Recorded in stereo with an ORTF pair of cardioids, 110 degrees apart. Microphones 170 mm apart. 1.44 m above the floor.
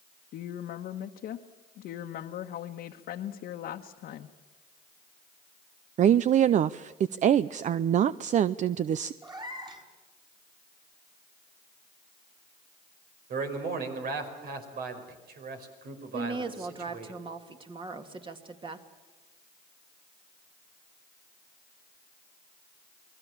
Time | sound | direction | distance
0.3 | a woman speaking | 65° left | 1.3 m
6.0 | a woman speaking | 45° right | 0.5 m
9.2 | a cat meowing | 25° right | 4.5 m
13.3 | a man speaking | 65° right | 5 m
16.1 | a woman speaking | 30° right | 2.5 m